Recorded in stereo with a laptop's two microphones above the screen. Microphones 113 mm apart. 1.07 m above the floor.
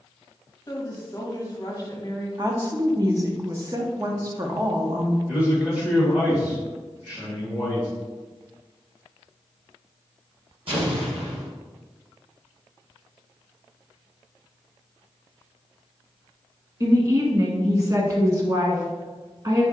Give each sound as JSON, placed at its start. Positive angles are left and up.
{"t": 0.7, "sound": "a woman speaking", "side_deg": 30, "distance_m": 0.8}
{"t": 2.4, "sound": "a woman speaking", "side_deg": -35, "distance_m": 0.6}
{"t": 5.3, "sound": "a man speaking", "side_deg": -15, "distance_m": 1.3}
{"t": 10.7, "sound": "an explosion", "side_deg": -55, "distance_m": 1.6}
{"t": 16.8, "sound": "a woman speaking", "side_deg": -35, "distance_m": 1.2}